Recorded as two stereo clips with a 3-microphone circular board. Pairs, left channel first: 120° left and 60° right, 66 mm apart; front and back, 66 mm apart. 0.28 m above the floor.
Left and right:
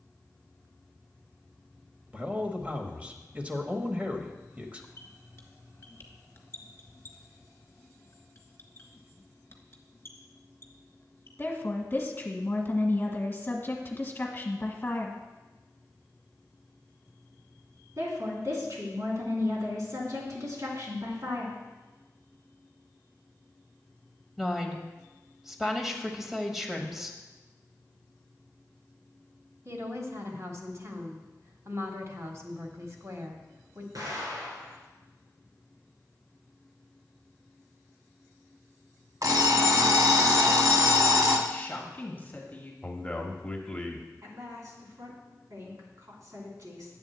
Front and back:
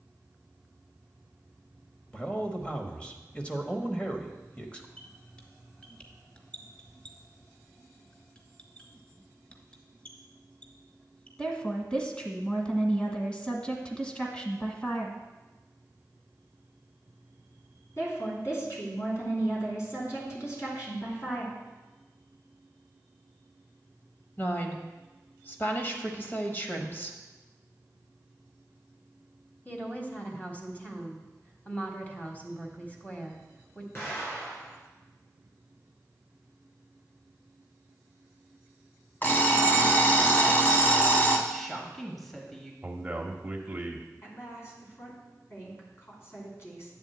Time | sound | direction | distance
2.1 | a man speaking | 40° right | 0.9 m
5.0 | a squeak | 70° left | 1.1 m
11.4 | a woman speaking | 65° left | 1.5 m
18.0 | a woman speaking | 40° right | 2.5 m
24.4 | a woman speaking | 20° left | 1.2 m
29.6 | a woman speaking | 60° right | 1.5 m
34.0 | an explosion | 50° right | 4 m
39.2 | an alarm clock | 60° right | 1.1 m
41.5 | a woman speaking | 85° left | 1.5 m
42.8 | a man speaking | 140° left | 1.0 m
44.2 | a woman speaking | 40° right | 2.5 m